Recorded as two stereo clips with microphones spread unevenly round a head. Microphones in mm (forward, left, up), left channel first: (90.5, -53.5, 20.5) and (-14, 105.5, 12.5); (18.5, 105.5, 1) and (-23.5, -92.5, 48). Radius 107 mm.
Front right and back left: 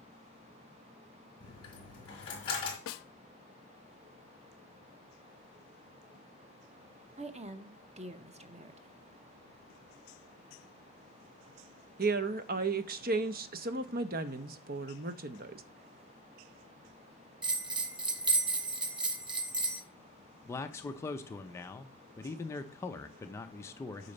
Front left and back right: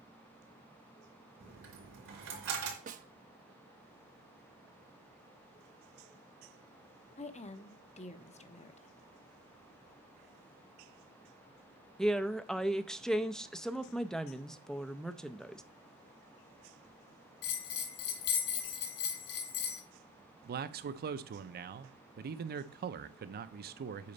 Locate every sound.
1.4 s a dropped coin: 125° right, 3 m
2.9 s a snare drum: 50° right, 0.5 m
7.2 s a woman speaking: 90° left, 0.8 m
12.0 s a woman speaking: 155° left, 0.5 m
17.4 s a bell: 55° left, 1.5 m
20.5 s a man speaking: 130° right, 0.5 m